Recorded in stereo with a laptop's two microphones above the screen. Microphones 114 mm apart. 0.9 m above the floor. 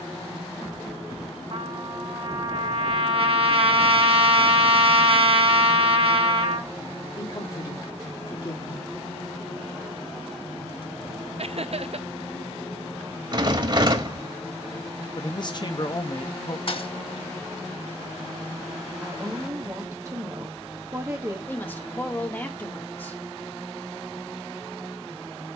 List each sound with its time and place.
1.5 s a trumpet: 55° right (ahead or behind), 1.2 m
7.2 s a woman speaking: 45° left (ahead or behind), 3 m
11.4 s laughter: 60° right (ahead or behind), 0.6 m
13.3 s a rattle: 40° right (ahead or behind), 1.4 m
15.1 s a man speaking: 40° left (ahead or behind), 0.8 m
16.7 s a thud: 55° left (ahead or behind), 1.0 m
19.0 s a woman speaking: 25° right (ahead or behind), 1.6 m
21.5 s a woman speaking: 15° left (ahead or behind), 1.4 m